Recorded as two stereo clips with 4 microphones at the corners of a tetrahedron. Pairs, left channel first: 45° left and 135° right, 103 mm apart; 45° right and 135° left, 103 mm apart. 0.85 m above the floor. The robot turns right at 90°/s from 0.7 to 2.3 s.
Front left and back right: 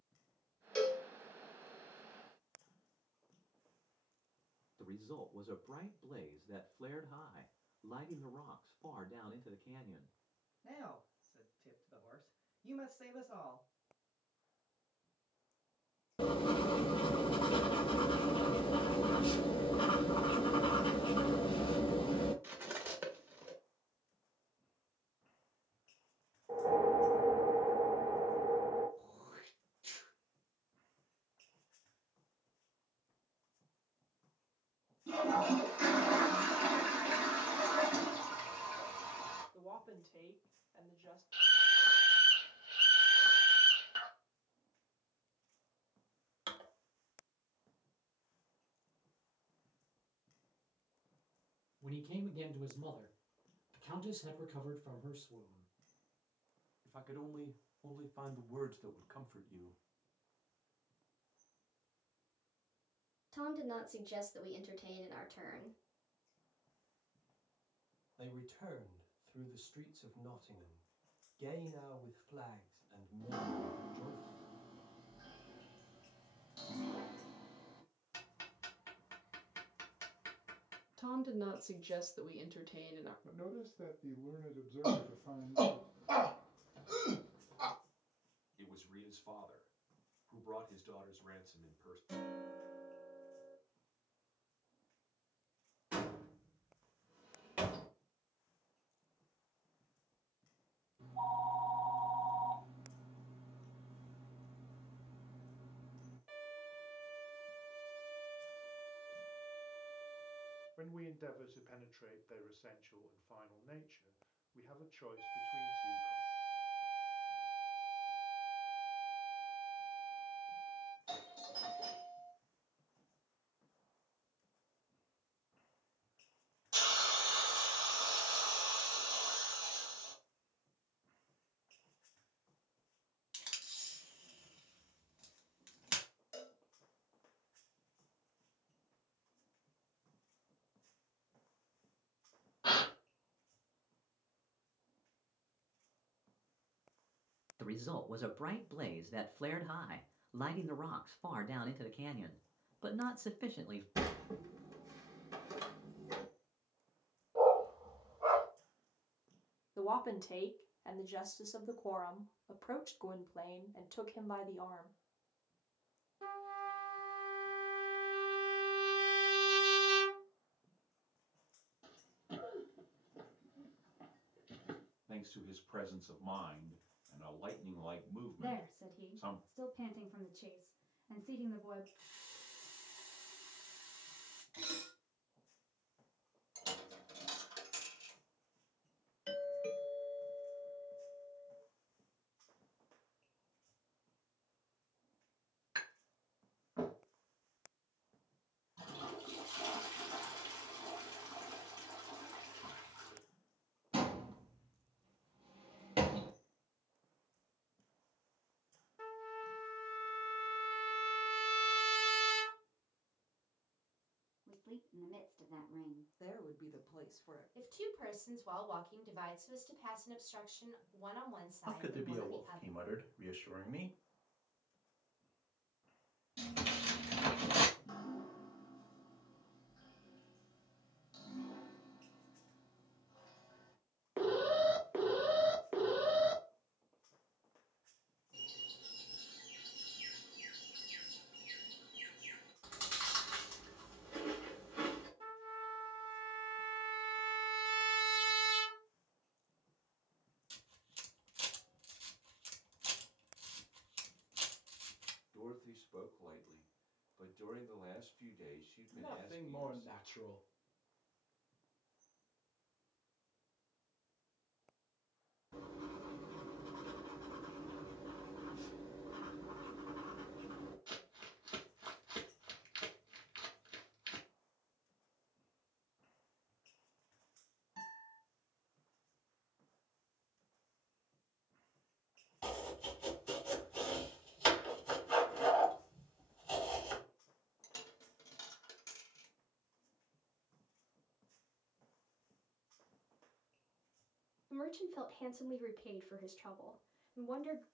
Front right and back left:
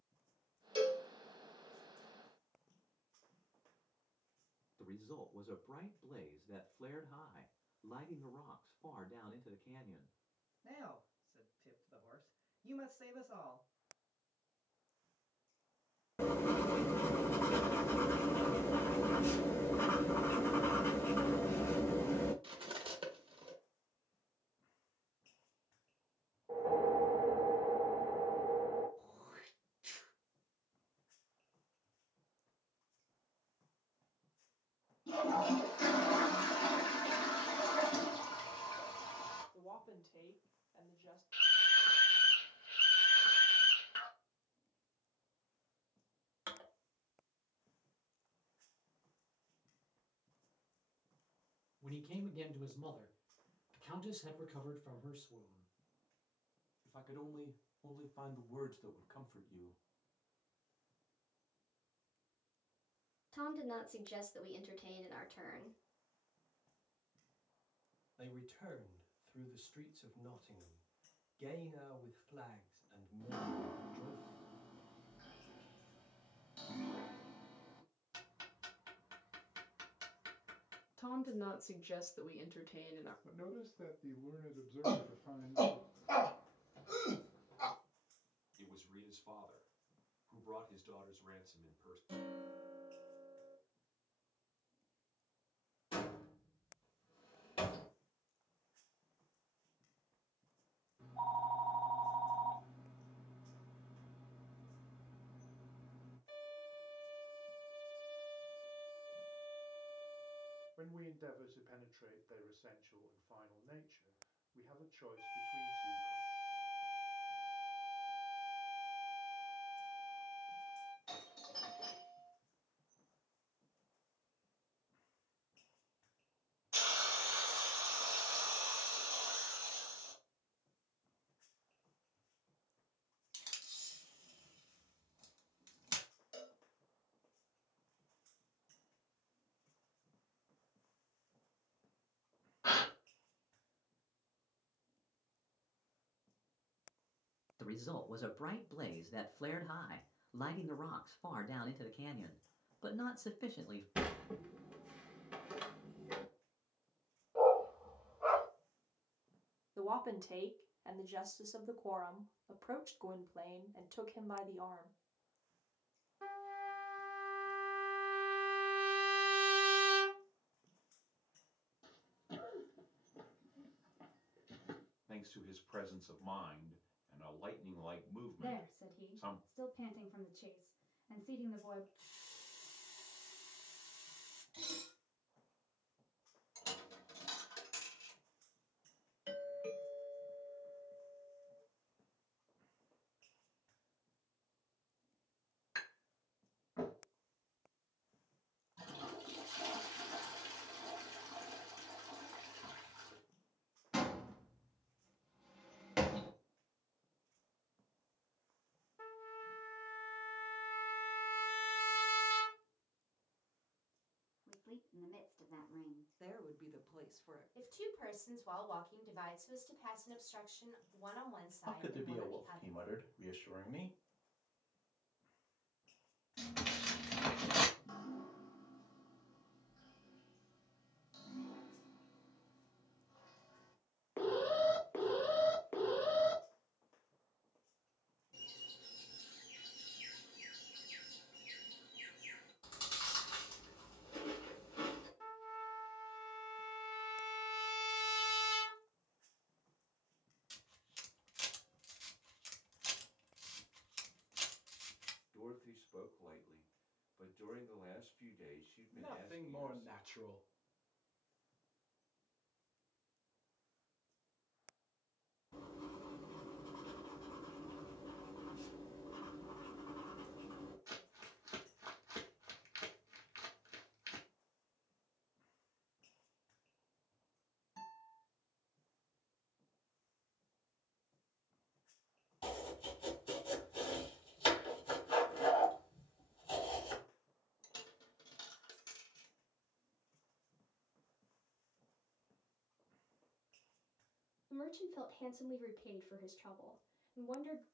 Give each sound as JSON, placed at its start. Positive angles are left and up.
{"t": 0.8, "sound": "a cowbell", "azimuth_deg": 125, "distance_m": 0.8}
{"t": 4.8, "sound": "a man speaking", "azimuth_deg": -105, "distance_m": 1.6}
{"t": 10.6, "sound": "a man speaking", "azimuth_deg": 140, "distance_m": 1.1}
{"t": 16.2, "sound": "writing", "azimuth_deg": 20, "distance_m": 0.5}
{"t": 22.4, "sound": "cutlery clinking", "azimuth_deg": 160, "distance_m": 0.6}
{"t": 26.5, "sound": "a whoosh", "azimuth_deg": 175, "distance_m": 0.7}
{"t": 29.0, "sound": "throat clearing", "azimuth_deg": -145, "distance_m": 0.7}
{"t": 35.1, "sound": "a toilet flushing", "azimuth_deg": -65, "distance_m": 1.3}
{"t": 39.5, "sound": "a woman speaking", "azimuth_deg": -70, "distance_m": 1.4}
{"t": 41.3, "sound": "a scream", "azimuth_deg": -105, "distance_m": 1.4}
{"t": 46.5, "sound": "dishes clattering", "azimuth_deg": -160, "distance_m": 0.7}
{"t": 51.8, "sound": "a man speaking", "azimuth_deg": -145, "distance_m": 1.0}
{"t": 56.9, "sound": "a man speaking", "azimuth_deg": -75, "distance_m": 0.9}
{"t": 63.3, "sound": "a woman speaking", "azimuth_deg": -115, "distance_m": 1.2}
{"t": 68.2, "sound": "a man speaking", "azimuth_deg": -150, "distance_m": 1.3}
{"t": 73.2, "sound": "dripping", "azimuth_deg": -120, "distance_m": 0.9}
{"t": 78.1, "sound": "ticking", "azimuth_deg": 100, "distance_m": 0.9}
{"t": 81.0, "sound": "a woman speaking", "azimuth_deg": -100, "distance_m": 0.6}
{"t": 83.2, "sound": "a man speaking", "azimuth_deg": -135, "distance_m": 0.8}
{"t": 84.8, "sound": "a shout", "azimuth_deg": -100, "distance_m": 1.5}
{"t": 88.6, "sound": "a man speaking", "azimuth_deg": 180, "distance_m": 1.2}
{"t": 92.1, "sound": "a guitar", "azimuth_deg": 135, "distance_m": 0.6}
{"t": 95.9, "sound": "a door slam", "azimuth_deg": -60, "distance_m": 1.4}
{"t": 101.0, "sound": "a phone ringing", "azimuth_deg": -150, "distance_m": 0.9}
{"t": 106.3, "sound": "a violin", "azimuth_deg": -65, "distance_m": 1.4}
{"t": 110.8, "sound": "a man speaking", "azimuth_deg": 130, "distance_m": 0.7}
{"t": 115.2, "sound": "a violin", "azimuth_deg": -140, "distance_m": 0.7}
{"t": 121.1, "sound": "a doorbell", "azimuth_deg": -130, "distance_m": 1.1}
{"t": 126.7, "sound": "a hiss", "azimuth_deg": -170, "distance_m": 0.9}
{"t": 133.3, "sound": "tape being pulled", "azimuth_deg": 145, "distance_m": 1.0}
{"t": 136.3, "sound": "a cowbell", "azimuth_deg": -10, "distance_m": 0.6}
{"t": 142.6, "sound": "a gasp", "azimuth_deg": 5, "distance_m": 0.6}
{"t": 147.6, "sound": "a man speaking", "azimuth_deg": -75, "distance_m": 0.6}
{"t": 153.9, "sound": "a sliding door", "azimuth_deg": -155, "distance_m": 0.5}
{"t": 157.3, "sound": "a dog barking", "azimuth_deg": -150, "distance_m": 0.8}
{"t": 159.8, "sound": "a woman speaking", "azimuth_deg": 90, "distance_m": 0.6}
{"t": 166.2, "sound": "a trumpet", "azimuth_deg": -155, "distance_m": 0.9}
{"t": 171.8, "sound": "running footsteps", "azimuth_deg": -65, "distance_m": 1.4}
{"t": 175.1, "sound": "a man speaking", "azimuth_deg": -125, "distance_m": 1.3}
{"t": 178.4, "sound": "a woman speaking", "azimuth_deg": -90, "distance_m": 1.0}
{"t": 181.9, "sound": "a running tap", "azimuth_deg": -70, "distance_m": 1.3}
{"t": 184.5, "sound": "dishes clattering", "azimuth_deg": 155, "distance_m": 0.8}
{"t": 186.6, "sound": "a dropped coin", "azimuth_deg": -100, "distance_m": 1.3}
{"t": 189.3, "sound": "a doorbell", "azimuth_deg": 105, "distance_m": 1.0}
{"t": 195.8, "sound": "tapping", "azimuth_deg": -95, "distance_m": 1.9}
{"t": 198.8, "sound": "a toilet flushing", "azimuth_deg": -175, "distance_m": 1.3}
{"t": 203.9, "sound": "a door slam", "azimuth_deg": -140, "distance_m": 0.8}
{"t": 209.0, "sound": "a trumpet", "azimuth_deg": -20, "distance_m": 0.5}
{"t": 214.5, "sound": "a woman speaking", "azimuth_deg": -90, "distance_m": 2.0}
{"t": 216.2, "sound": "a woman speaking", "azimuth_deg": 50, "distance_m": 0.6}
{"t": 217.6, "sound": "a woman speaking", "azimuth_deg": -95, "distance_m": 1.7}
{"t": 221.7, "sound": "a man speaking", "azimuth_deg": -70, "distance_m": 1.0}
{"t": 226.4, "sound": "tearing paper", "azimuth_deg": -135, "distance_m": 1.0}
{"t": 227.8, "sound": "dripping", "azimuth_deg": 0, "distance_m": 0.7}
{"t": 234.2, "sound": "an alarm", "azimuth_deg": -85, "distance_m": 0.6}
{"t": 238.3, "sound": "a bird", "azimuth_deg": -95, "distance_m": 0.9}
{"t": 242.6, "sound": "chewing", "azimuth_deg": -65, "distance_m": 1.6}
{"t": 245.2, "sound": "a trumpet", "azimuth_deg": -140, "distance_m": 0.8}
{"t": 250.5, "sound": "a camera shutter", "azimuth_deg": -135, "distance_m": 0.7}
{"t": 255.3, "sound": "a man speaking", "azimuth_deg": -105, "distance_m": 1.3}
{"t": 258.9, "sound": "a man speaking", "azimuth_deg": 60, "distance_m": 0.6}
{"t": 265.5, "sound": "writing", "azimuth_deg": -80, "distance_m": 1.7}
{"t": 270.9, "sound": "crumpling", "azimuth_deg": -170, "distance_m": 0.8}
{"t": 277.8, "sound": "a guitar", "azimuth_deg": -90, "distance_m": 1.9}
{"t": 282.4, "sound": "chopping", "azimuth_deg": -35, "distance_m": 1.4}
{"t": 287.6, "sound": "a dropped coin", "azimuth_deg": -5, "distance_m": 0.6}
{"t": 294.5, "sound": "a woman speaking", "azimuth_deg": -35, "distance_m": 1.1}